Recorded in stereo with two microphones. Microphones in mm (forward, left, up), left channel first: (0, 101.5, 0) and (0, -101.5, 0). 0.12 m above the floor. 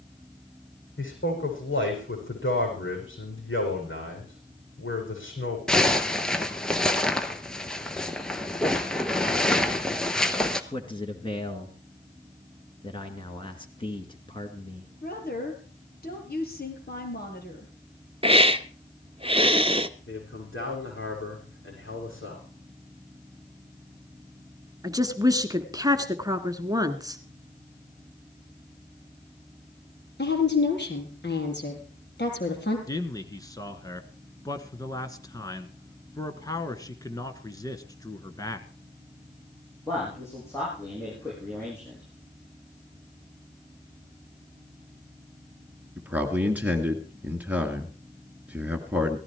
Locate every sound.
1.0 s a man speaking: 75° left (ahead or behind), 6.5 m
5.7 s a zipper: 5° left (ahead or behind), 1.0 m
10.7 s a man speaking: 25° left (ahead or behind), 2 m
15.0 s a woman speaking: 50° left (ahead or behind), 3.5 m
18.2 s a hiss: 30° right (ahead or behind), 0.6 m
20.1 s a man speaking: 80° left, 7.5 m
24.8 s a woman speaking: 20° right (ahead or behind), 1.2 m
30.2 s a woman speaking: 60° left (ahead or behind), 4 m
32.9 s a man speaking: 15° left (ahead or behind), 1.2 m
39.9 s a man speaking: 10° left (ahead or behind), 7 m
46.0 s a man speaking: 10° right (ahead or behind), 1.9 m